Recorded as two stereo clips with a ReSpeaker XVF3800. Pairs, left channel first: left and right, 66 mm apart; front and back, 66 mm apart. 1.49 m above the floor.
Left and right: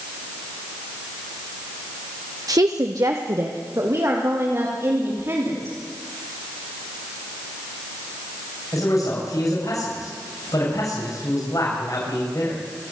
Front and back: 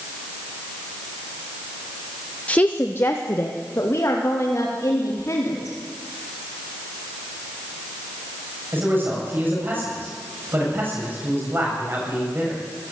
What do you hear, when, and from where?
2.5 s a woman speaking: 70° right, 0.8 m; by 5.8 s 40° right, 5 m
8.7 s a man speaking: 120° left, 7 m